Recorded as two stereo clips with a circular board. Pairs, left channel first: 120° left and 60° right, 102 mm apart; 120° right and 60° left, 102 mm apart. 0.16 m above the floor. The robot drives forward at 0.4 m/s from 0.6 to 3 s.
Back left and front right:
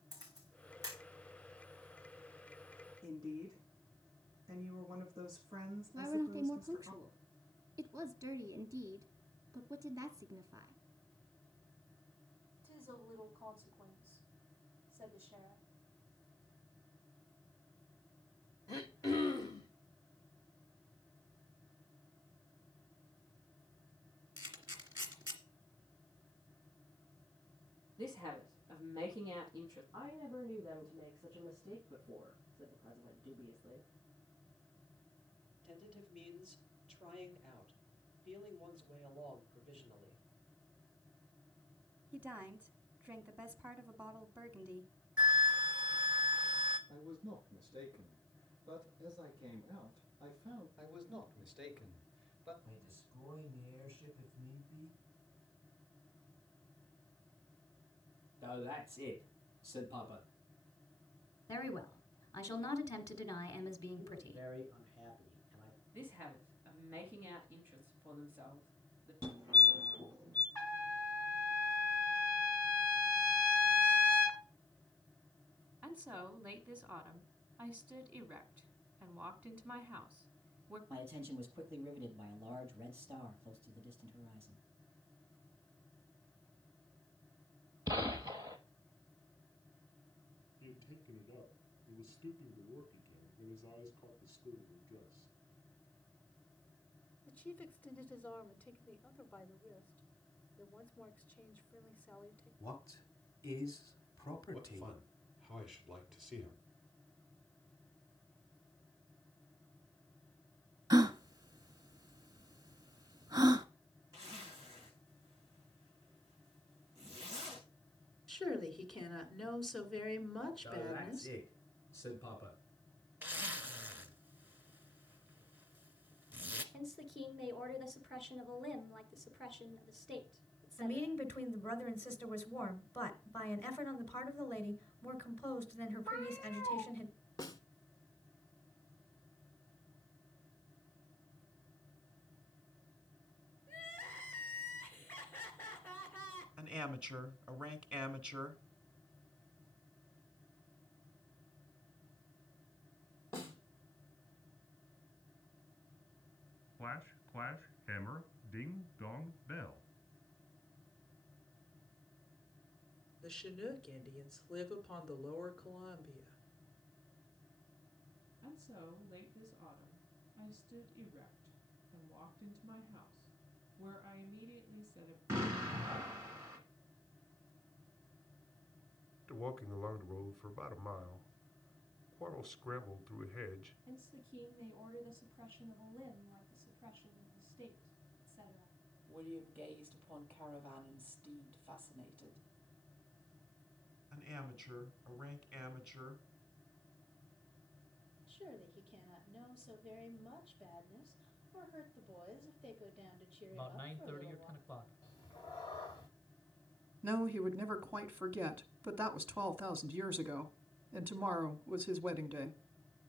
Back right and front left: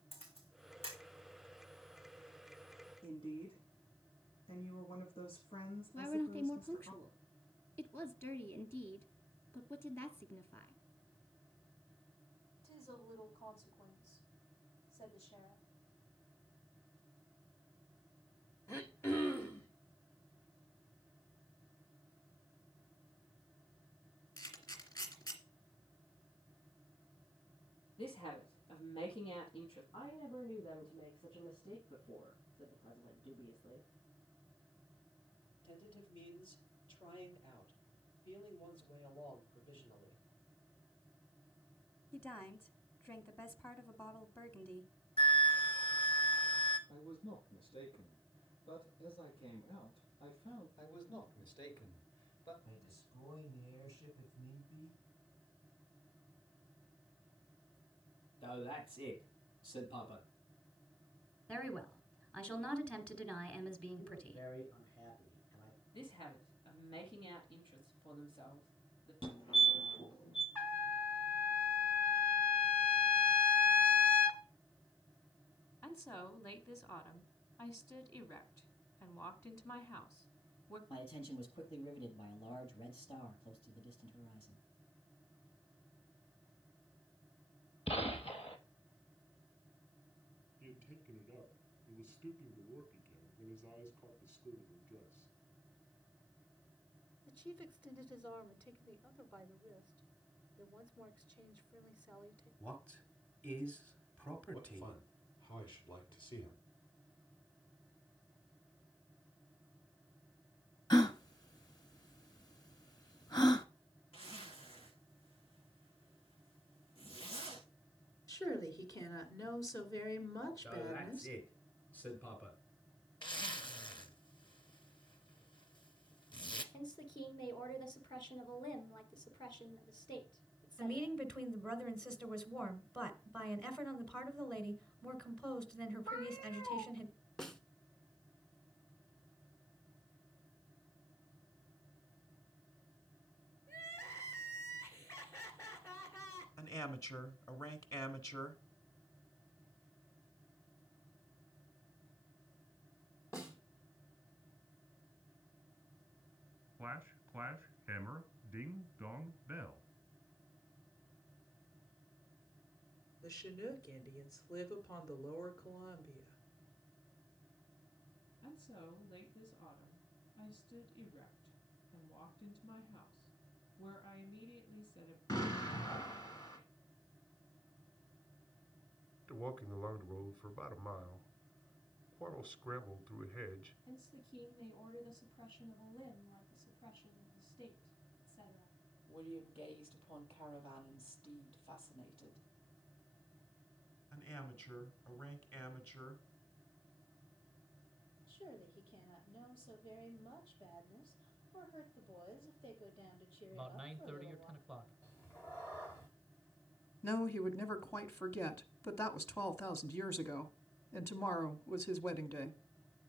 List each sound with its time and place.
0.1 s a camera shutter: 110° right, 4 m
3.0 s a woman speaking: 110° right, 7 m
5.9 s a woman speaking: 80° right, 1.4 m
12.6 s a woman speaking: 130° right, 6.5 m
18.7 s throat clearing: 175° left, 2 m
24.4 s a camera shutter: 100° right, 2.5 m
28.0 s a woman speaking: 105° right, 7 m
29.9 s a woman speaking: 115° right, 5 m
35.6 s a man speaking: 140° right, 4 m
42.1 s a woman speaking: 105° right, 1.0 m
45.2 s a flute: 140° right, 1.1 m
46.9 s a man speaking: 110° right, 7 m
50.8 s a man speaking: 145° right, 3 m
52.6 s a man speaking: 125° right, 9 m
58.4 s a man speaking: 120° right, 4.5 m
61.5 s a woman speaking: 160° left, 1.7 m
64.0 s a man speaking: 135° right, 2.0 m
65.9 s a woman speaking: 125° right, 2.5 m
69.2 s a fire alarm: 115° right, 7 m
70.5 s a trumpet: 170° left, 1.7 m
75.8 s a woman speaking: 120° right, 1.6 m
80.9 s a man speaking: 120° right, 4 m
87.9 s a gunshot: 115° right, 1.1 m
90.6 s a man speaking: 175° left, 3 m
97.3 s a woman speaking: 175° right, 1.2 m
102.6 s a man speaking: 165° left, 1.8 m
104.5 s a man speaking: 145° right, 3.5 m
110.9 s a gasp: 95° right, 0.7 m
114.1 s a zipper: 115° right, 8 m
118.3 s a woman speaking: 155° right, 1.9 m
120.6 s a man speaking: 175° left, 2.0 m
123.2 s a zipper: 125° right, 1.1 m
126.7 s a woman speaking: 150° right, 2 m
130.8 s a woman speaking: 165° left, 1.5 m
136.1 s a cat meowing: 155° right, 4 m
137.4 s a snare drum: 155° left, 0.7 m
143.7 s crying: 175° right, 1.6 m
146.6 s a man speaking: 130° right, 1.2 m
153.3 s a snare drum: 175° right, 3 m
156.8 s a man speaking: 100° left, 1.2 m
163.2 s a woman speaking: 155° right, 2.0 m
168.4 s a woman speaking: 105° right, 2.5 m
175.3 s an explosion: 110° right, 2.5 m
179.3 s a man speaking: 165° right, 1.0 m
183.9 s a woman speaking: 115° right, 3.5 m
189.1 s a woman speaking: 130° right, 4 m
194.1 s a man speaking: 140° right, 1.7 m
198.3 s a woman speaking: 140° right, 5 m
203.5 s a man speaking: 135° left, 1.1 m
205.0 s a cat meowing: 175° left, 1.9 m
207.0 s a woman speaking: 110° right, 1.1 m